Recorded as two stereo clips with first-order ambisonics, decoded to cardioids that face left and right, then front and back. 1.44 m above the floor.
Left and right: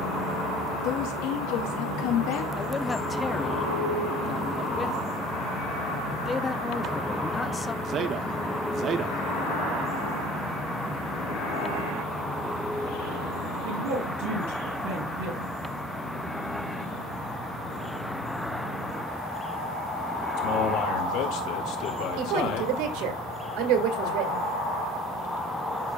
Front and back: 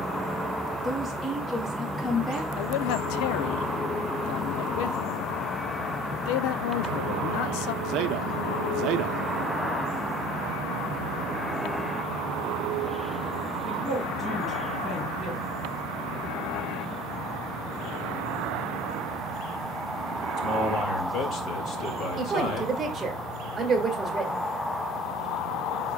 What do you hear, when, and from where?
0.8 s a woman speaking: 80° left, 2.5 m
2.6 s a man speaking: 10° left, 0.6 m
7.8 s a man speaking: 145° right, 0.7 m
13.6 s a woman speaking: 95° right, 6.5 m
20.4 s a man speaking: 55° left, 2 m
22.2 s a woman speaking: 100° right, 1.8 m